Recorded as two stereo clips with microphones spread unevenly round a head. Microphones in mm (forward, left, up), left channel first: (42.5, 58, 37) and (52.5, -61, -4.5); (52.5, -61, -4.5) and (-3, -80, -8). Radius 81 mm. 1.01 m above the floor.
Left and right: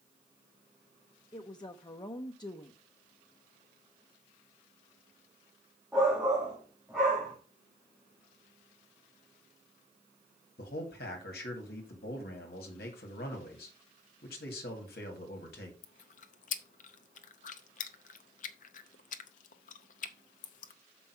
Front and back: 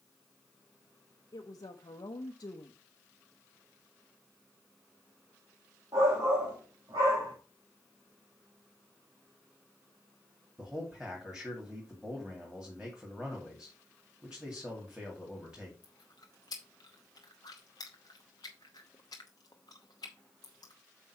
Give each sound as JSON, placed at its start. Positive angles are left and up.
{"t": 1.3, "sound": "a woman speaking", "azimuth_deg": 30, "distance_m": 0.8}
{"t": 5.9, "sound": "a shout", "azimuth_deg": -165, "distance_m": 2.5}
{"t": 10.6, "sound": "a man speaking", "azimuth_deg": 115, "distance_m": 2.0}
{"t": 15.8, "sound": "chewing", "azimuth_deg": 80, "distance_m": 0.7}